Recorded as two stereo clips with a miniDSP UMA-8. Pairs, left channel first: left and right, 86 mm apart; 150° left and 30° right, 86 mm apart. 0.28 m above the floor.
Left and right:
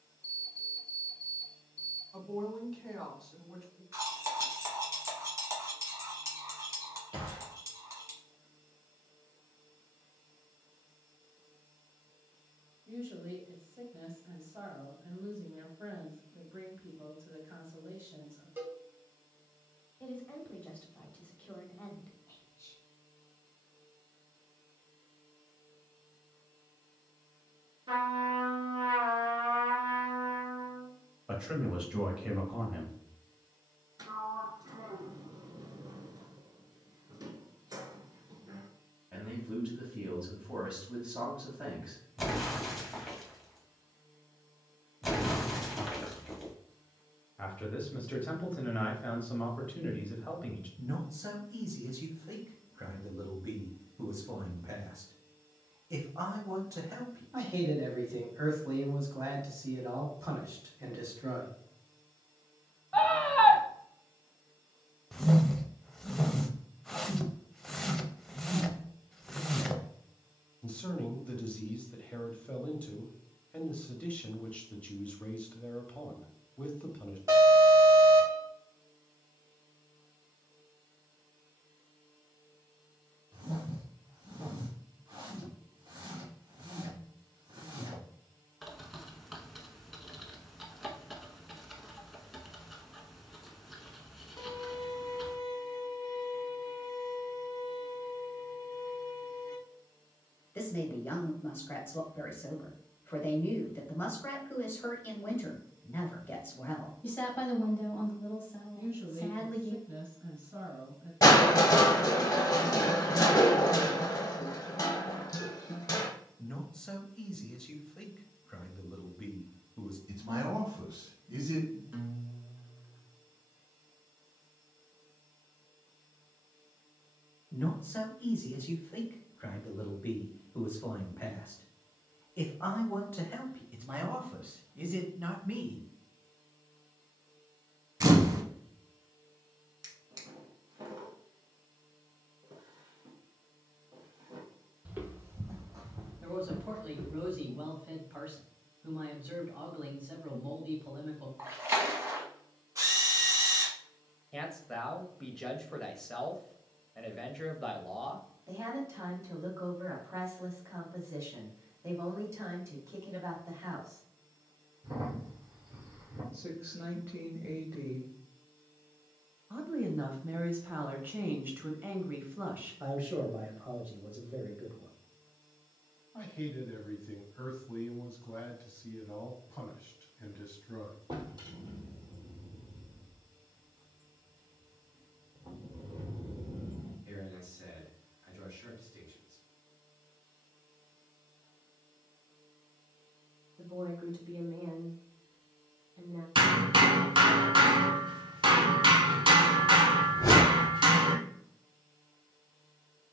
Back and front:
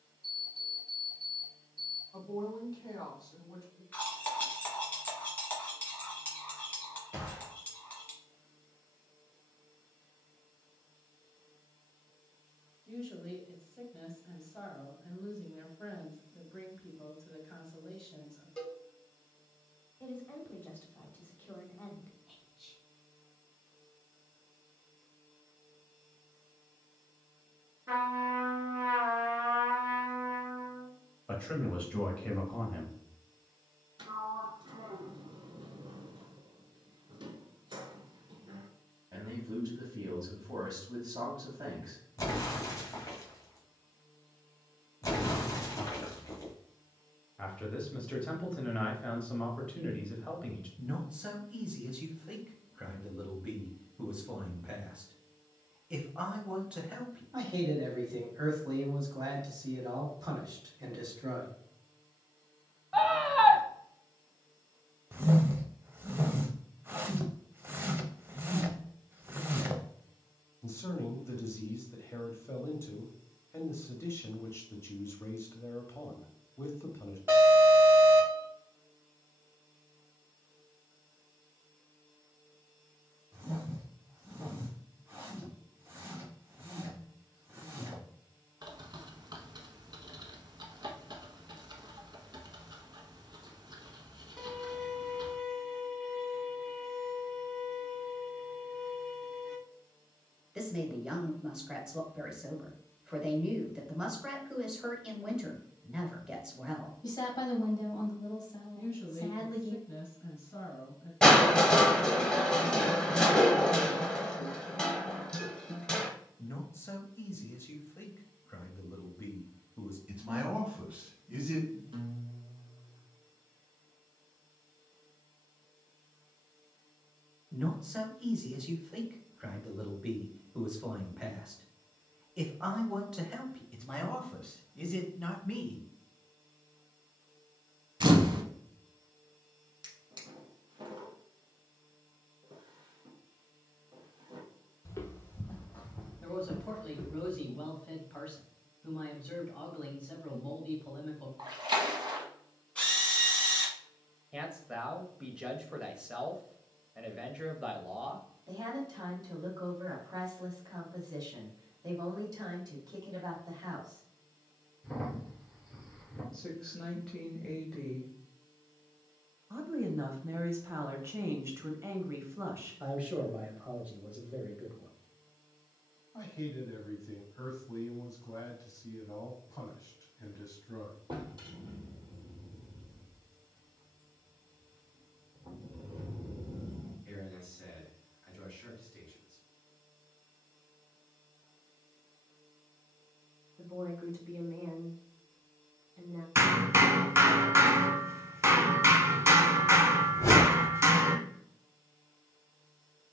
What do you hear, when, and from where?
0.2 s an alarm clock: 155° left, 1.7 m
2.1 s a woman speaking: 170° left, 1.8 m
3.9 s cutlery clinking: 140° right, 1.4 m
7.1 s a gunshot: 85° right, 1.9 m
12.9 s a woman speaking: 130° right, 1.9 m
18.6 s a cowbell: 140° right, 1.0 m
20.0 s a woman speaking: 130° left, 1.3 m
22.3 s whispering: 55° left, 1.7 m
27.9 s a trumpet: 90° right, 1.9 m
31.3 s a man speaking: 155° right, 1.5 m
34.0 s a sliding door: 50° right, 0.6 m
39.1 s a man speaking: 25° right, 1.5 m
42.2 s an explosion: straight behind, 1.6 m
47.4 s a man speaking: 105° left, 1.1 m
50.8 s a man speaking: 100° right, 1.5 m
57.3 s a man speaking: 50° right, 1.8 m
62.9 s a scream: 45° left, 0.9 m
65.1 s a whoosh: 10° left, 0.6 m
70.6 s a man speaking: 145° left, 1.0 m
77.3 s an alarm: 80° right, 2.5 m
83.3 s a whoosh: 85° right, 2 m
88.6 s a bird: straight ahead, 0.9 m
94.4 s a violin: 60° left, 0.9 m
100.5 s a woman speaking: 45° left, 1.4 m
107.0 s a woman speaking: 155° left, 1.9 m
108.8 s a woman speaking: 150° right, 2.5 m
111.2 s crushing: 70° left, 1.1 m
116.4 s a man speaking: 160° left, 1.0 m
120.1 s a man speaking: 100° right, 1.8 m
121.9 s a guitar: 25° right, 1.1 m
127.5 s a man speaking: 45° left, 1.3 m
133.7 s a man speaking: 140° right, 1.0 m
138.0 s a camera shutter: 50° right, 0.7 m
139.8 s a drawer: 50° right, 1.3 m
144.8 s footsteps: 160° right, 0.6 m; by 147.2 s 135° right, 1.7 m
146.2 s a man speaking: 145° right, 1.6 m
151.4 s a splash: 35° right, 1.2 m
152.8 s a drill: 135° right, 1.4 m
154.3 s a man speaking: 20° left, 0.9 m
158.5 s a woman speaking: 45° right, 1.7 m
164.8 s a crack: 130° right, 2.5 m
166.3 s a woman speaking: 135° right, 1.2 m
169.5 s a woman speaking: 45° right, 1.1 m
172.8 s a man speaking: 75° right, 1.2 m
176.1 s a man speaking: 135° left, 1.6 m
181.1 s a drawer: 60° right, 2.5 m
187.1 s a man speaking: 130° right, 2.5 m
193.6 s a woman speaking: 80° right, 2 m
196.3 s hammering: 85° right, 0.6 m
200.2 s a whoosh: 110° left, 0.9 m